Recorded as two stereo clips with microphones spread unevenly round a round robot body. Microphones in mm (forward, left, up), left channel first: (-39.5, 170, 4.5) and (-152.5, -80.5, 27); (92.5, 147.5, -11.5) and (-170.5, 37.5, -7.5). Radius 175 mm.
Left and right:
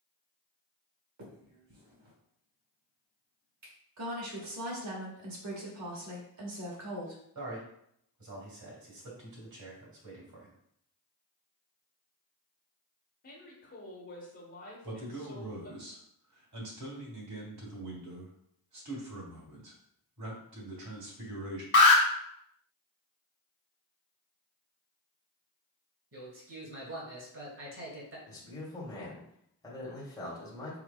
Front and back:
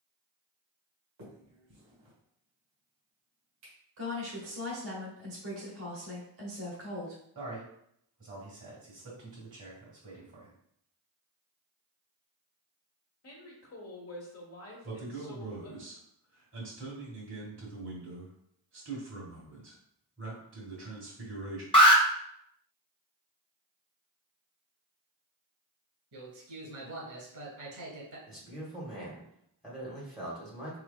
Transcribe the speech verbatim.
Garnish with sliced lemon and sprigs of parsley and serve cold. Sorry, was all he said as he slipped into the chair that was waiting for him. Henry Cole was the life But the girl rose, and turning again to the window, stood for a moment, wrapped in the transfiguration. You'll excuse my bluntness, but I take it that this beautiful man evidently felt as much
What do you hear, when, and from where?
1.2 s a finger snap: 120° right, 2.5 m
4.0 s a woman speaking: 115° right, 1.4 m
7.3 s a man speaking: 100° right, 1.9 m
13.2 s a woman speaking: 25° left, 1.3 m
14.8 s a man speaking: 105° right, 1.8 m
21.7 s an alarm: 95° left, 1.2 m
26.1 s a man speaking: 140° right, 2.5 m
28.3 s a man speaking: 110° left, 1.3 m